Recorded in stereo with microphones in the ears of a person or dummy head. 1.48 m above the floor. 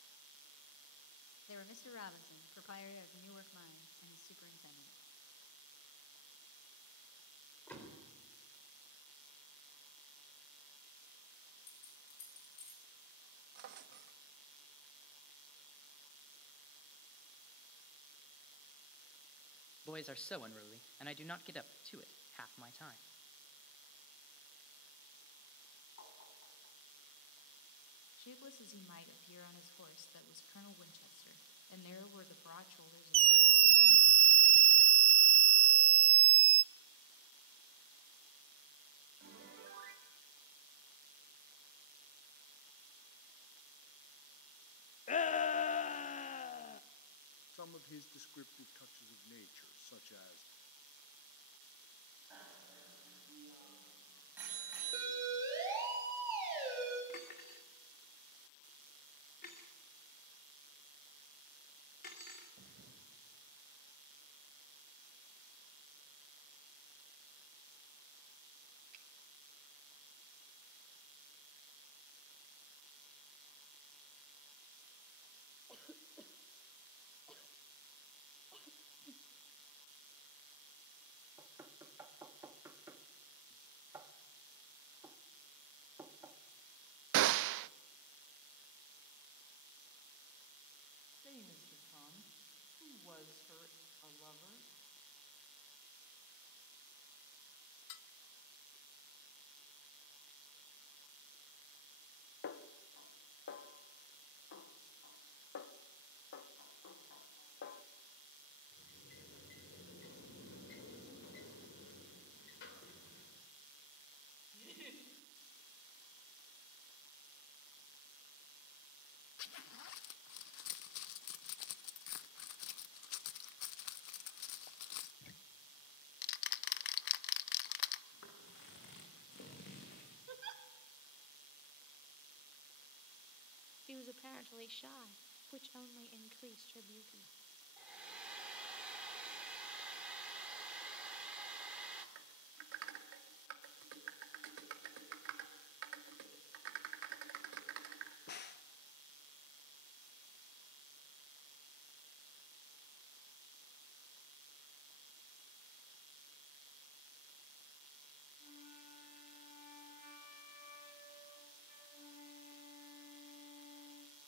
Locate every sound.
1.5 s a woman speaking: 75° left (ahead or behind), 1.0 m
7.7 s a door slam: 10° left (ahead or behind), 4.5 m
11.7 s keys jangling: 55° left (ahead or behind), 9 m
13.6 s a drawer: 45° right (ahead or behind), 1.4 m
19.9 s a man speaking: centre (ahead or behind), 0.6 m
26.0 s tapping: 65° left (ahead or behind), 3.5 m
28.2 s a woman speaking: 75° left (ahead or behind), 1.4 m
33.1 s a scream: 35° right (ahead or behind), 0.7 m
39.2 s a piano: 70° right (ahead or behind), 3 m
45.1 s a shout: 35° left (ahead or behind), 0.6 m
47.5 s a man speaking: 65° left (ahead or behind), 0.7 m
52.3 s a bicycle bell: 5° right (ahead or behind), 7 m
54.9 s a siren: 20° right (ahead or behind), 6.5 m; by 57.0 s centre (ahead or behind), 8.5 m
57.1 s cutlery clinking: 45° left (ahead or behind), 2.5 m
62.6 s a thud: 40° right (ahead or behind), 3 m
68.9 s a finger snap: 50° right (ahead or behind), 2.5 m
75.7 s a cough: centre (ahead or behind), 1.1 m
81.4 s knocking: 20° right (ahead or behind), 1.4 m
87.1 s a gunshot: 75° right (ahead or behind), 0.5 m
91.1 s a woman speaking: 10° left (ahead or behind), 2.5 m
97.9 s dishes clattering: 65° left (ahead or behind), 0.9 m
102.4 s a snare drum: 60° left (ahead or behind), 0.8 m
108.7 s a sliding door: 60° left (ahead or behind), 3.5 m
114.5 s a giggle: 5° right (ahead or behind), 6.5 m
119.4 s a zipper: 70° left (ahead or behind), 0.8 m
125.2 s ticking: 55° left (ahead or behind), 0.7 m
128.1 s footsteps: 70° left (ahead or behind), 6 m; by 130.2 s 45° left (ahead or behind), 6 m
130.3 s a giggle: 75° right (ahead or behind), 2.5 m
133.9 s a woman speaking: centre (ahead or behind), 0.7 m
137.8 s a hair dryer: 10° right (ahead or behind), 4 m
142.2 s typing on a keyboard: 60° right (ahead or behind), 2 m
148.3 s a crack: 50° left (ahead or behind), 0.9 m
158.4 s a flute: 45° left (ahead or behind), 8 m